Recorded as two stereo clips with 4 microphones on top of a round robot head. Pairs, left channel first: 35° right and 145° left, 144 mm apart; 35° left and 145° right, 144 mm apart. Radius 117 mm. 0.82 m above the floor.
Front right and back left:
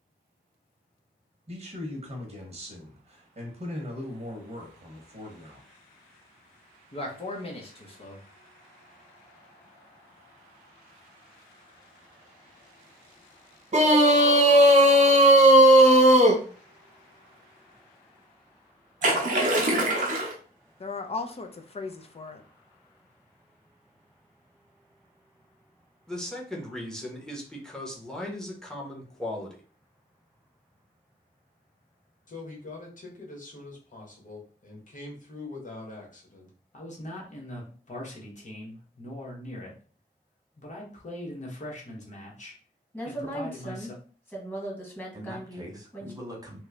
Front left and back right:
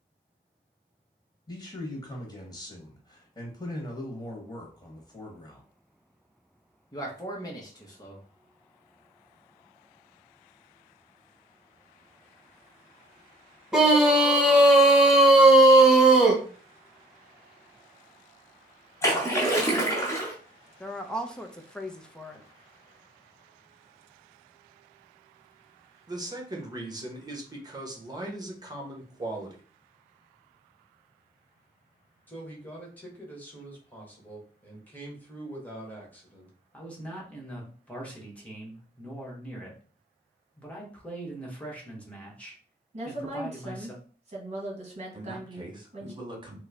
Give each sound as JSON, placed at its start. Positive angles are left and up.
{"t": 1.5, "sound": "a man speaking", "azimuth_deg": 100, "distance_m": 0.8}
{"t": 6.9, "sound": "a man speaking", "azimuth_deg": -15, "distance_m": 0.8}
{"t": 13.7, "sound": "a scream", "azimuth_deg": 130, "distance_m": 1.1}
{"t": 19.0, "sound": "a splash", "azimuth_deg": 110, "distance_m": 0.5}
{"t": 20.8, "sound": "a woman speaking", "azimuth_deg": -45, "distance_m": 0.5}
{"t": 26.1, "sound": "a man speaking", "azimuth_deg": -120, "distance_m": 1.1}
{"t": 32.3, "sound": "a man speaking", "azimuth_deg": -40, "distance_m": 1.4}
{"t": 36.7, "sound": "a man speaking", "azimuth_deg": -40, "distance_m": 1.3}
{"t": 42.9, "sound": "a woman speaking", "azimuth_deg": -110, "distance_m": 1.4}
{"t": 45.1, "sound": "a man speaking", "azimuth_deg": -170, "distance_m": 1.1}